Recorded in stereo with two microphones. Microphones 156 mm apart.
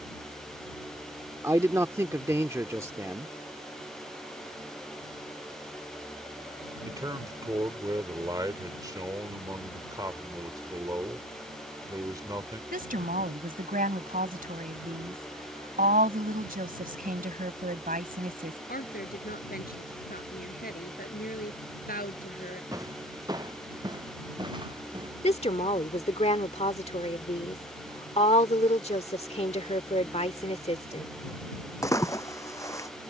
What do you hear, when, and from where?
1.4 s a man speaking: 20° right (ahead or behind)
6.8 s a man speaking: 25° right (ahead or behind)
12.7 s a woman speaking: 70° right (ahead or behind)
18.7 s a woman speaking: 80° left
22.7 s footsteps: 25° right (ahead or behind); by 25.1 s 35° right (ahead or behind)
25.2 s a woman speaking: 45° left (ahead or behind)
31.8 s a splash: 20° left (ahead or behind)